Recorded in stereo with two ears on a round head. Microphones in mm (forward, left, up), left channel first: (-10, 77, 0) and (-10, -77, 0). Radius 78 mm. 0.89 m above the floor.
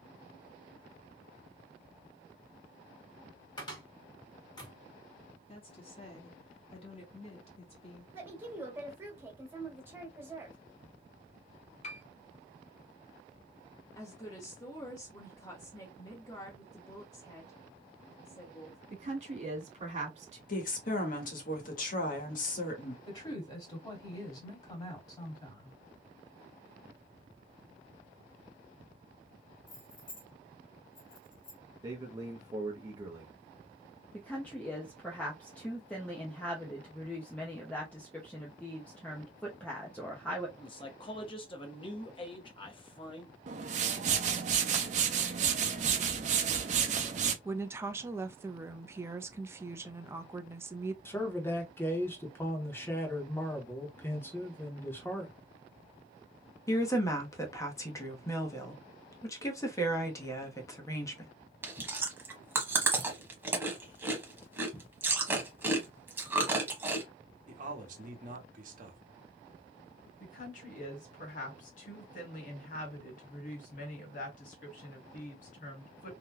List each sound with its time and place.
3.6 s a cupboard door: 25° left (ahead or behind), 1.6 m
5.5 s a woman speaking: 35° left (ahead or behind), 1.9 m
8.1 s a woman speaking: 15° right (ahead or behind), 1.6 m
11.8 s a piano: 40° left (ahead or behind), 0.7 m
13.9 s a woman speaking: 25° left (ahead or behind), 1.2 m
18.9 s a woman speaking: 40° right (ahead or behind), 2 m
20.5 s a woman speaking: 50° left (ahead or behind), 1.4 m
23.1 s a woman speaking: 25° left (ahead or behind), 2 m
29.7 s keys jangling: 25° left (ahead or behind), 1.4 m
31.8 s a man speaking: 20° right (ahead or behind), 0.8 m
34.1 s a woman speaking: 10° left (ahead or behind), 0.8 m
40.6 s a man speaking: 30° left (ahead or behind), 1.0 m
43.5 s a whoosh: 40° right (ahead or behind), 0.6 m
47.5 s a woman speaking: 15° right (ahead or behind), 0.5 m
51.0 s a man speaking: 15° left (ahead or behind), 0.9 m
56.7 s a woman speaking: 20° left (ahead or behind), 1.1 m
61.6 s chewing: 15° right (ahead or behind), 1.0 m
67.5 s a man speaking: 50° right (ahead or behind), 1.1 m
70.2 s a woman speaking: 50° left (ahead or behind), 2 m